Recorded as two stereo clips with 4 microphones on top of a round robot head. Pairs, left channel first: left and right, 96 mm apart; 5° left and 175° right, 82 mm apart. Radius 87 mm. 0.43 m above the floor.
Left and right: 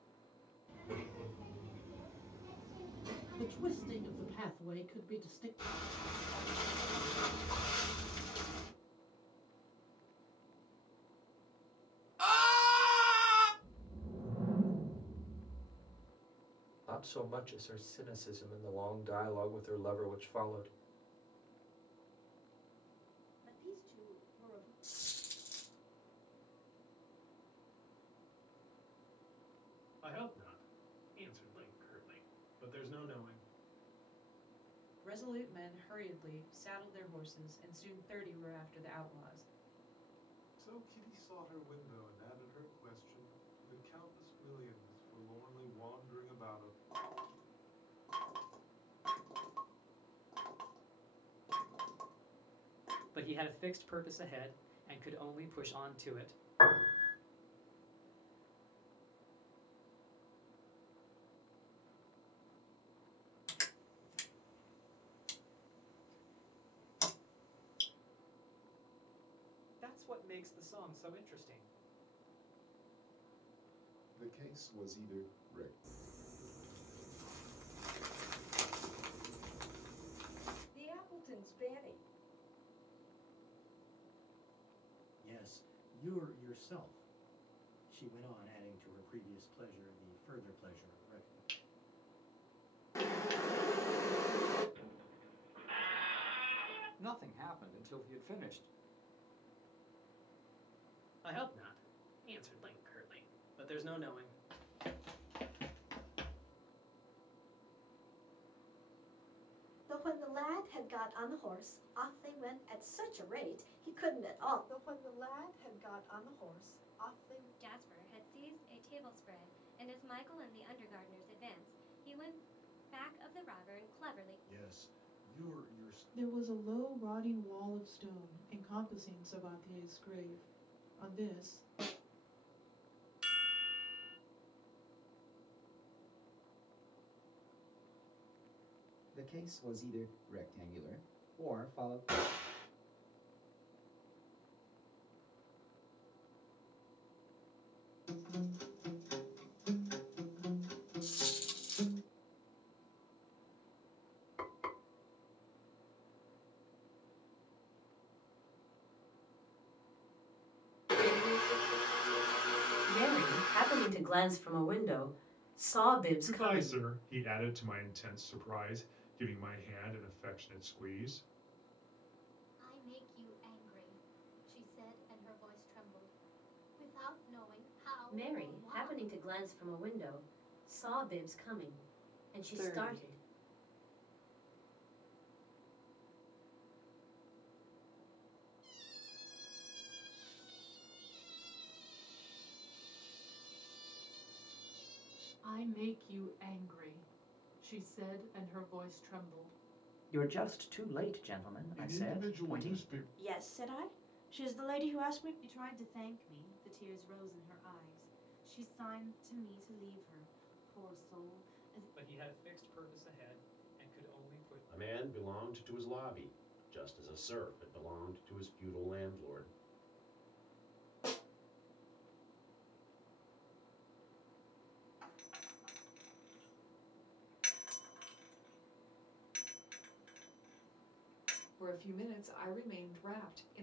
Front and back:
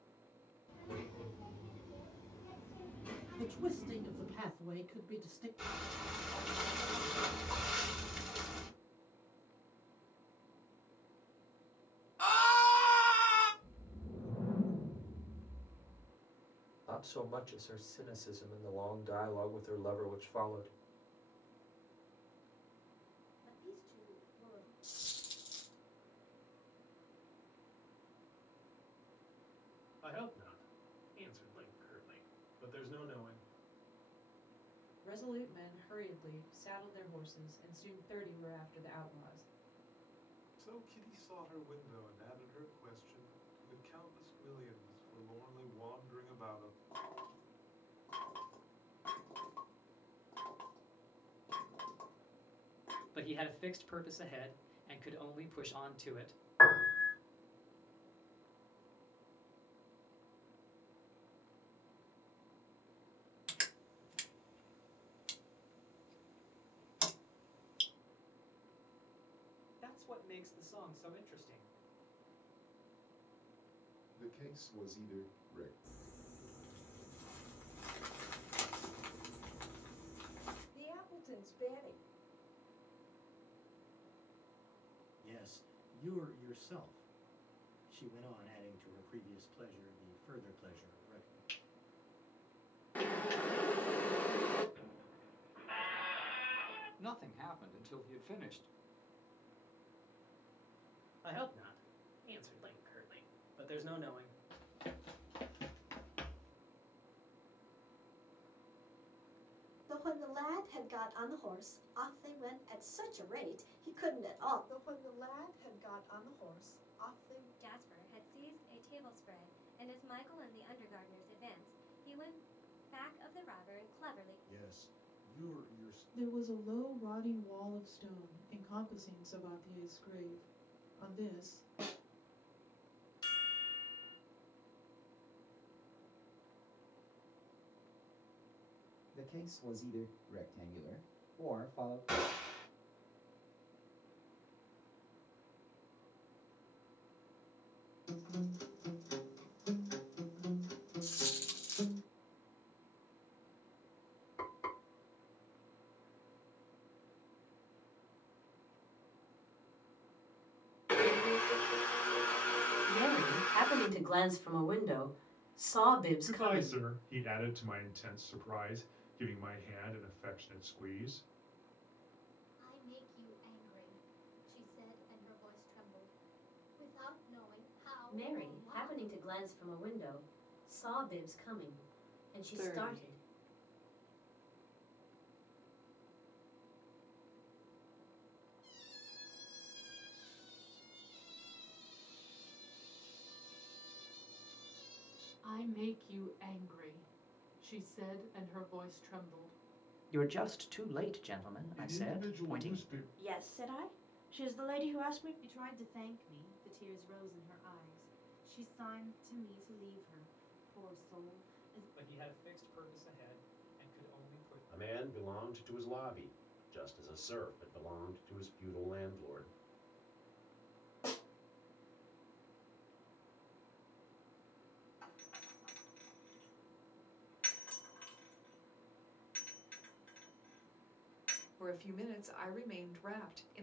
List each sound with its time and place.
0.7 s a child speaking: 20° right, 1.6 m; by 4.4 s 140° right, 0.7 m
3.4 s a man speaking: 150° left, 1.3 m
5.6 s breathing: 105° left, 1.5 m
12.2 s a scream: 30° right, 1.1 m
13.6 s a whoosh: 50° right, 1.2 m
16.9 s a man speaking: 20° left, 1.6 m
23.4 s a woman speaking: 20° right, 1.9 m
24.8 s a dropped coin: 25° left, 0.9 m
30.0 s a woman speaking: 50° right, 1.4 m
35.0 s a woman speaking: 5° left, 1.7 m
40.6 s a man speaking: 100° left, 1.5 m
46.9 s knocking: 20° right, 1.1 m
53.1 s a man speaking: 65° right, 0.8 m
56.6 s a piano: 70° left, 1.1 m
63.5 s crushing: 115° left, 1.2 m
69.8 s a man speaking: 40° right, 0.9 m
74.2 s a man speaking: 60° right, 1.0 m
75.8 s crumpling: 45° right, 0.9 m
80.7 s a woman speaking: 20° left, 2.5 m
85.2 s a man speaking: 135° left, 1.3 m
91.5 s cutlery clinking: 50° right, 1.0 m
93.0 s boiling: 60° left, 0.7 m
94.8 s a squeak: 80° right, 0.7 m
97.0 s a man speaking: 70° right, 0.8 m
101.2 s a woman speaking: 170° right, 0.8 m
104.5 s running footsteps: 15° right, 1.0 m; by 106.5 s 95° left, 0.6 m
109.9 s a woman speaking: 155° right, 1.0 m
114.7 s a woman speaking: 20° left, 2 m
117.6 s a woman speaking: 20° left, 1.1 m
124.5 s a man speaking: 10° right, 1.5 m
126.1 s a woman speaking: 20° right, 1.7 m
131.8 s a snare drum: 175° left, 1.1 m
133.2 s a chime: 10° right, 0.7 m
139.1 s a man speaking: 15° right, 1.7 m
142.1 s a gunshot: 110° right, 1.4 m
148.1 s a guitar: 30° left, 2 m
151.0 s a dropped coin: 65° left, 1.0 m
154.4 s frying: 10° left, 1.5 m
160.9 s a blender: 70° left, 1.1 m
162.9 s a woman speaking: 25° left, 2.0 m
166.3 s a man speaking: 170° right, 1.2 m
172.6 s a woman speaking: 10° left, 2 m
178.1 s a woman speaking: 25° right, 1.8 m
182.5 s a woman speaking: 130° right, 0.8 m
188.6 s a squeak: 10° right, 1.4 m
195.4 s a woman speaking: 120° right, 1.1 m
200.1 s a man speaking: 100° left, 0.8 m
201.8 s a man speaking: 30° left, 1.3 m
203.2 s a woman speaking: 175° left, 0.8 m
205.4 s a woman speaking: 170° left, 1.3 m
211.9 s a man speaking: 25° right, 2.0 m
214.7 s a man speaking: 20° left, 1.9 m
221.0 s a snare drum: 45° left, 1.7 m
225.0 s a doorbell: 35° right, 1.2 m
231.6 s a woman speaking: 95° left, 1.2 m